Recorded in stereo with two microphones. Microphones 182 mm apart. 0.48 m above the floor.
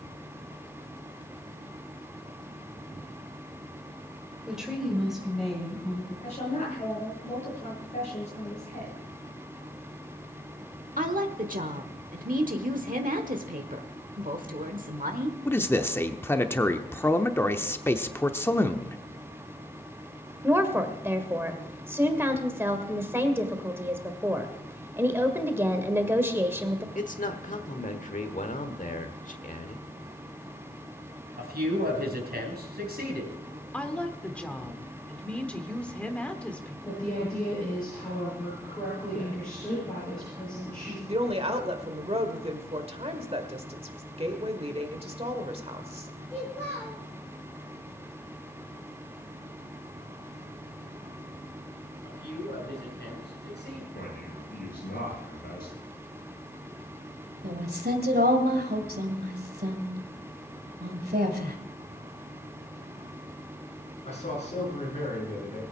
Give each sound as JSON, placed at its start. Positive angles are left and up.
{"t": 4.5, "sound": "a woman speaking", "side_deg": -5, "distance_m": 1.9}
{"t": 6.2, "sound": "a woman speaking", "side_deg": 40, "distance_m": 7.0}
{"t": 11.0, "sound": "a woman speaking", "side_deg": -50, "distance_m": 1.2}
{"t": 15.4, "sound": "a man speaking", "side_deg": 15, "distance_m": 0.7}
{"t": 20.4, "sound": "a woman speaking", "side_deg": -15, "distance_m": 1.8}
{"t": 26.9, "sound": "a man speaking", "side_deg": 50, "distance_m": 1.3}
{"t": 31.4, "sound": "a man speaking", "side_deg": -65, "distance_m": 3.5}
{"t": 33.7, "sound": "a woman speaking", "side_deg": 5, "distance_m": 1.3}
{"t": 36.8, "sound": "a woman speaking", "side_deg": 20, "distance_m": 7.0}
{"t": 41.1, "sound": "a woman speaking", "side_deg": -35, "distance_m": 1.7}
{"t": 46.3, "sound": "a child speaking", "side_deg": 10, "distance_m": 7.0}
{"t": 52.0, "sound": "a man speaking", "side_deg": 75, "distance_m": 7.0}
{"t": 53.9, "sound": "a man speaking", "side_deg": 60, "distance_m": 8.0}
{"t": 57.4, "sound": "a woman speaking", "side_deg": -65, "distance_m": 2.0}
{"t": 64.0, "sound": "a man speaking", "side_deg": 40, "distance_m": 7.0}